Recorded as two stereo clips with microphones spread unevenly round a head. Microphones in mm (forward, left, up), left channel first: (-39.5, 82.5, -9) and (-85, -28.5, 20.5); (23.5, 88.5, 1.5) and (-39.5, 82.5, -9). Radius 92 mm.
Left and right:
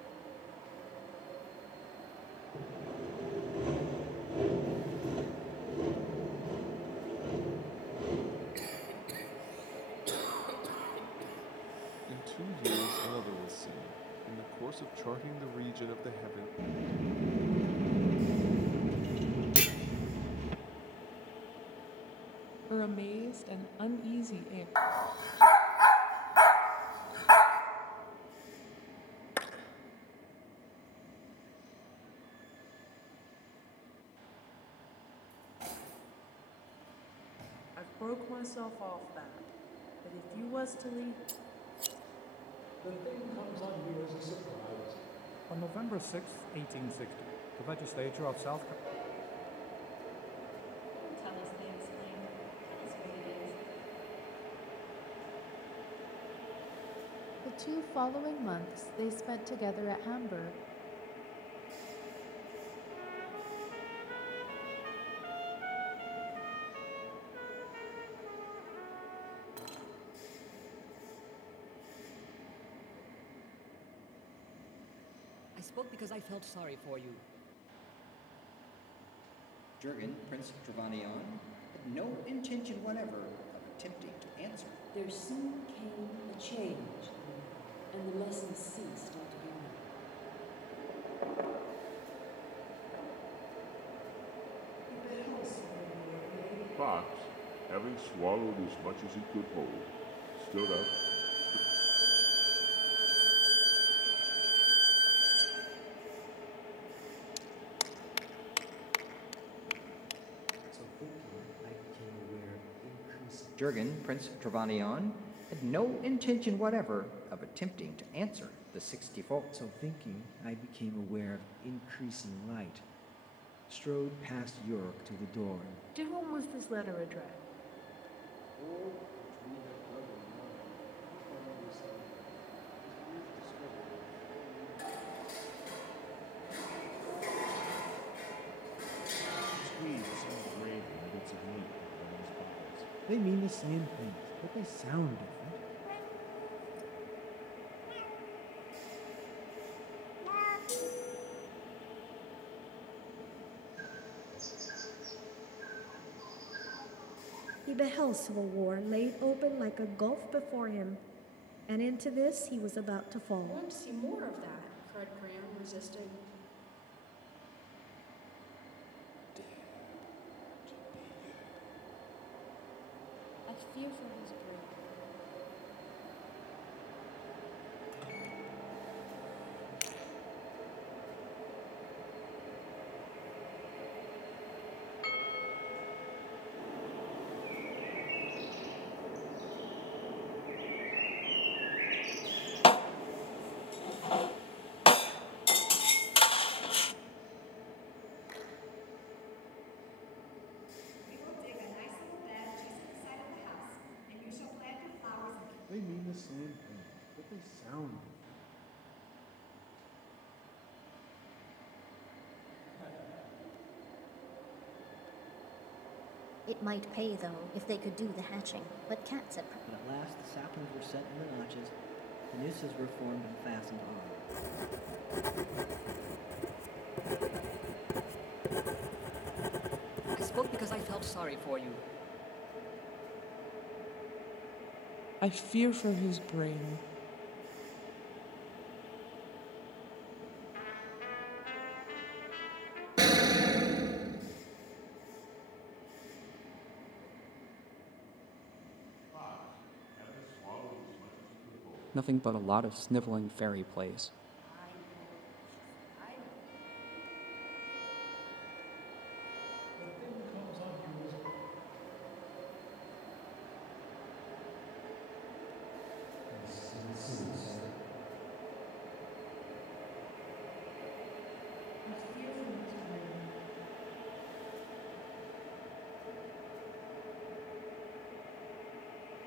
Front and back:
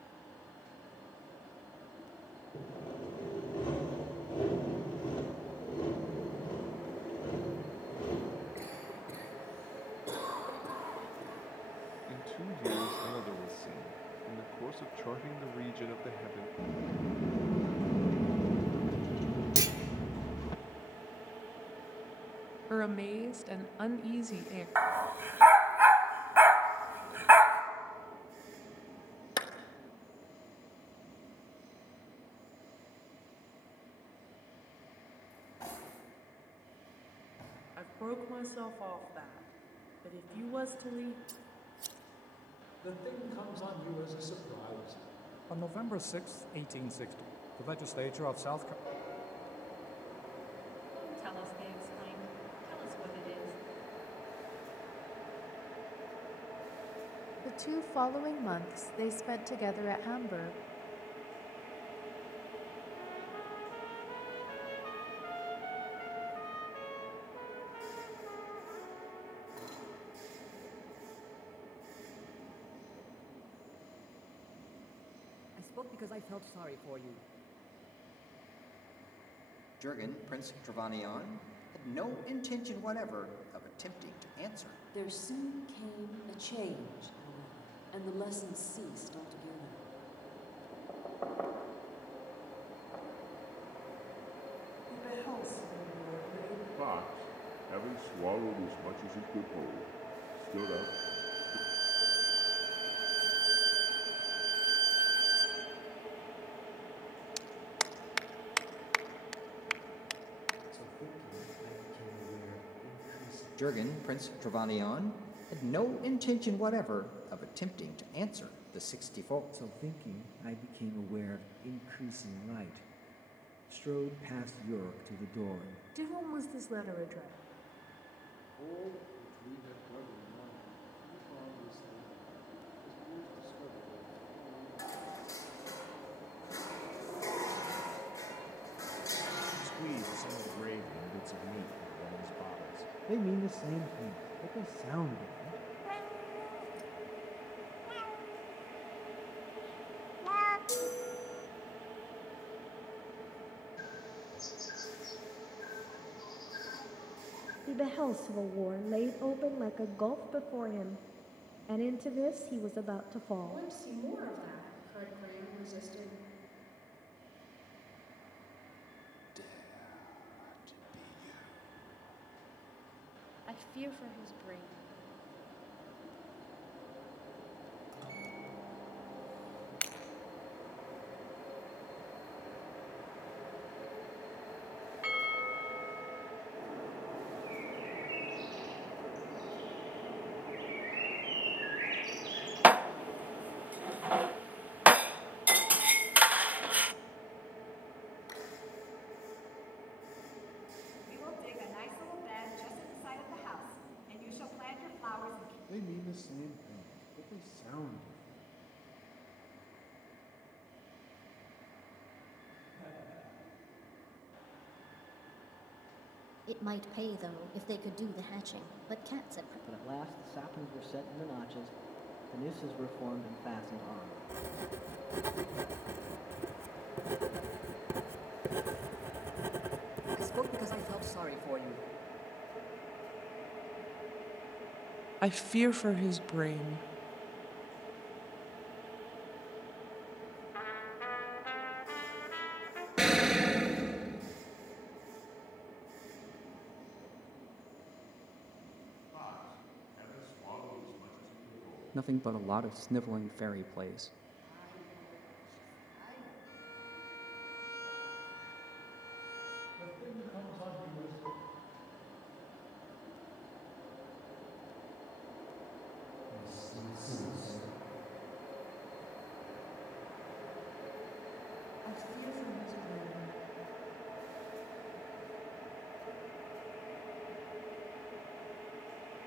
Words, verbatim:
In two years another was seen, in the course of charting the region of the heaven. Her amazed and uneasy air. I broke myself off that, but if you was to leave... The thing comes on you as a surprise. On November sixth, eighteen sixty, the legislature of South Carolina... Tell us, they exclaimed. Tell us what it is. The two following months they spent together at Hamburg. I spoke because I felt sorry for you. Jurgen, Prince Travanian, had no intention whatever of attempting to answer. There soon came a change, and the lesson ceased altogether. Fox, having swallowed as much as he could hold, stood up. Jurgen, Prince Travanian, had no intention whatever of attempting to answer the sixty-fold. So thinking, I became aware of increasing light. Strode past York to the door. To whom was this letter addressed? Oh, between that brother and mine, he found this out. His years discovered. Squeeze some of the gravy and bits of meat in one of his bottles. They mean the same thing, but they sound different. He beheld civil war laid open like a gulf before him, and into this he was about to fall. I want to see more of that, Fred Graham resisted. I fear for his bravery. They mean the same thing, but they sound different. It might pay, though, if they could do the hatching, but cats have... But at last the saplings were set in the notches, the nooses were formed and fastened on. I spoke because I felt sorry for you. I fear for his brain. Nothing but a lot of sniveling fairy plays.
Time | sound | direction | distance
2.5 | sawing | 45° right | 2.5 m
8.6 | a cough | 105° right | 4 m
12.1 | a man speaking | 70° right | 0.6 m
16.6 | a sliding door | 55° right | 0.7 m
19.6 | a clunk | 170° left | 1.4 m
22.7 | a woman speaking | 105° left | 1.0 m
24.8 | a dog barking | 130° left | 1.5 m
29.4 | a clap | 10° right | 1.2 m
35.3 | cutlery clinking | 60° right | 3.5 m
37.8 | a woman speaking | 135° left | 2 m
41.3 | scissors | 150° right | 1.1 m
42.8 | a man speaking | straight ahead | 4 m
45.5 | a man speaking | 30° left | 0.8 m
48.8 | a piano | 40° right | 4 m
50.9 | a woman speaking | 115° left | 7.5 m
57.5 | a woman speaking | 40° left | 0.7 m
62.9 | a trumpet | 60° right | 1.7 m
69.6 | cutlery clinking | 130° right | 4.5 m
75.6 | a man speaking | 130° right | 0.8 m
79.8 | a man speaking | 35° left | 2.0 m
84.9 | a woman speaking | 15° left | 2.5 m
90.7 | knocking | 75° right | 4 m
94.9 | a woman speaking | 60° left | 6.5 m
96.8 | a man speaking | 170° right | 1.1 m
100.6 | a violin | 155° right | 2.5 m
107.4 | a clap | 90° left | 1.0 m
110.7 | a man speaking | 40° right | 2.5 m
113.6 | a man speaking | 20° right | 1.0 m
119.5 | a man speaking | 145° left | 1.0 m
126.0 | a woman speaking | 165° left | 1.8 m
128.4 | a man speaking | 40° right | 2 m
134.8 | dishes clattering | 30° left | 9 m
139.6 | a man speaking | 50° left | 1.1 m
143.1 | a man speaking | 95° right | 0.5 m
145.8 | a cat meowing | 75° left | 0.9 m
150.7 | a chime | 40° left | 1.8 m
153.8 | a bird | 40° right | 0.8 m
157.7 | a woman speaking | 100° right | 0.7 m
163.4 | a woman speaking | 155° right | 4.5 m
169.3 | whispering | 15° left | 1.6 m
173.5 | a woman speaking | 115° left | 1.7 m
177.9 | a microwave | 175° left | 3.5 m
179.8 | breaking glass | 70° left | 3 m
185.0 | a bell | 125° left | 8.5 m
186.6 | a bird | 170° right | 8.5 m
192.6 | dishes clattering | 115° left | 0.5 m
198.3 | a clap | 10° right | 9.5 m
201.1 | a woman speaking | 75° left | 7 m
205.7 | a man speaking | 35° right | 1.1 m
212.5 | laughter | 155° left | 7 m
216.5 | a woman speaking | 175° left | 1.2 m
219.7 | a man speaking | 90° right | 1.2 m
224.3 | writing | 145° left | 0.7 m
230.2 | a man speaking | 155° left | 1.7 m
235.2 | a woman speaking | 100° left | 0.5 m
240.5 | a trumpet | 60° left | 2.5 m
243.0 | an explosion | 145° right | 0.8 m
249.1 | a man speaking | 5° right | 6 m
251.9 | a man speaking | 165° right | 0.6 m
254.4 | a woman speaking | 175° left | 8 m
256.4 | a violin | 30° left | 6.5 m
259.8 | a man speaking | 70° right | 6 m
261.2 | a piano | 80° right | 2.5 m
266.3 | a man speaking | 50° right | 4.5 m
271.9 | a woman speaking | 30° left | 9 m